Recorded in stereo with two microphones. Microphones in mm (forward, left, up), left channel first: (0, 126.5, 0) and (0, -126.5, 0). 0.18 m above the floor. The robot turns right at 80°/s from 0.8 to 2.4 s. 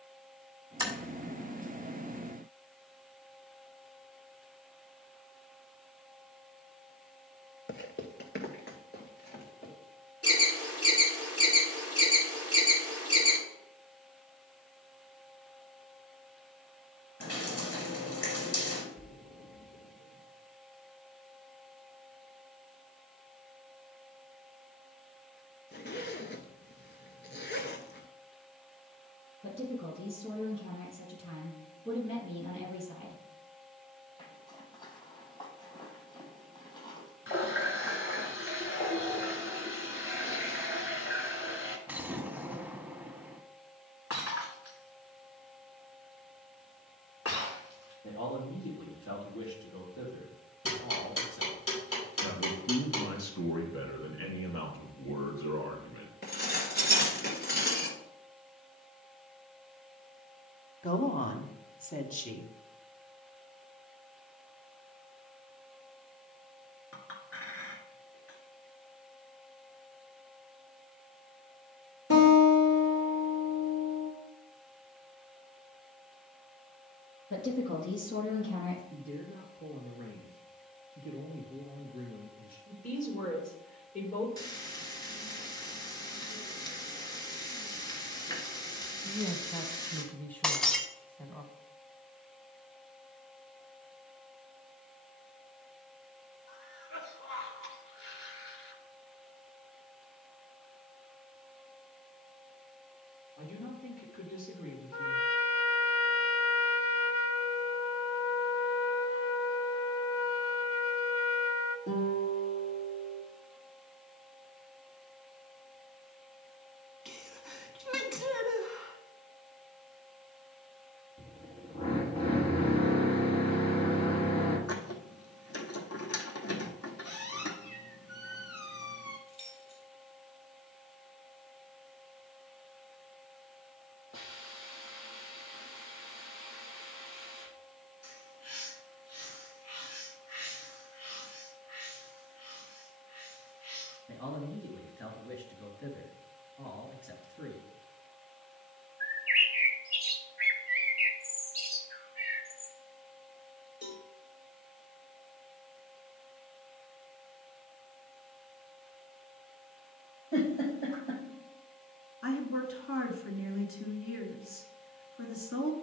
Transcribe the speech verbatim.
What difficulties Sawyer to encounter at such a time would have met me on every side. They all immediately felt a wish to go thither, all except... That will prove my story better than any amount of words or argument. Go on, said she. What difficulties Sawyer to encounter... He dared not pull on the reins. He could only hold on grimly. With these words, they both... Yes, that's true, to be sure, said Arthur. I do not think it could disagree with you. They all immediately felt a wish to go thither, all except three. I have worked hard for nearly two years, for the sole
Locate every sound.
0.8 s tapping: 15° right (ahead or behind), 1.8 m; by 0.9 s 20° right (ahead or behind), 1.8 m
7.7 s footsteps: 45° left (ahead or behind), 0.8 m; by 9.7 s 40° left (ahead or behind), 3.5 m
10.2 s an alarm: 65° left (ahead or behind), 3 m
17.2 s dripping: 65° left (ahead or behind), 3.5 m
18.9 s a splash: 70° left (ahead or behind), 3 m
25.7 s a zipper: 45° left (ahead or behind), 0.7 m
29.4 s a woman speaking: 25° left (ahead or behind), 4.5 m
34.2 s a zipper: 15° left (ahead or behind), 3 m
37.3 s a running tap: 55° left (ahead or behind), 1.3 m
41.9 s an explosion: 5° right (ahead or behind), 0.6 m
44.1 s breaking glass: 60° left (ahead or behind), 4.5 m
48.0 s a man speaking: 60° left (ahead or behind), 4 m
50.6 s ticking: 60° left (ahead or behind), 5 m
52.2 s a man speaking: 65° left (ahead or behind), 2.5 m
56.2 s dishes clattering: 40° left (ahead or behind), 1.5 m
60.8 s a woman speaking: 30° left (ahead or behind), 1.2 m
66.9 s a clink: 65° left (ahead or behind), 1.9 m
72.1 s a guitar: 60° left (ahead or behind), 4 m
77.3 s a woman speaking: 50° left (ahead or behind), 4.5 m
78.9 s a man speaking: 40° left (ahead or behind), 2 m
82.7 s a woman speaking: 30° left (ahead or behind), 4 m
84.4 s frying: 15° left (ahead or behind), 1.8 m
89.0 s a woman speaking: 5° left (ahead or behind), 1.0 m
90.4 s breaking glass: 5° left (ahead or behind), 0.9 m
96.5 s a cough: 50° left (ahead or behind), 2.5 m
103.4 s a woman speaking: 35° left (ahead or behind), 4 m
104.9 s a trumpet: 65° left (ahead or behind), 0.6 m
111.9 s a guitar: 65° left (ahead or behind), 3 m
117.0 s a sneeze: centre (ahead or behind), 1.4 m
121.2 s a drill: 25° left (ahead or behind), 2 m
124.7 s a squeak: 70° left (ahead or behind), 1.1 m
129.3 s keys jangling: 25° left (ahead or behind), 3 m
134.1 s a hiss: 60° left (ahead or behind), 3.5 m
138.0 s a bird: 80° left, 1.7 m
144.1 s a man speaking: 10° left (ahead or behind), 2.5 m
149.0 s a bird: 40° right (ahead or behind), 1.0 m
153.8 s a cowbell: 70° left (ahead or behind), 1.9 m
160.3 s a giggle: 30° left (ahead or behind), 5 m
162.2 s a woman speaking: 60° left (ahead or behind), 2 m